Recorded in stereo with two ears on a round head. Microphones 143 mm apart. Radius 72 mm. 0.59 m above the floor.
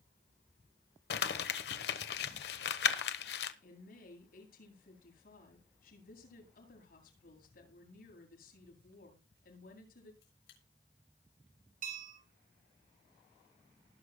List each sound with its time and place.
1.1 s crumpling: 70° left (ahead or behind), 1.1 m
3.6 s a woman speaking: 60° left (ahead or behind), 9 m
10.2 s a camera shutter: 80° left, 7 m
11.8 s a bell: 55° right (ahead or behind), 6 m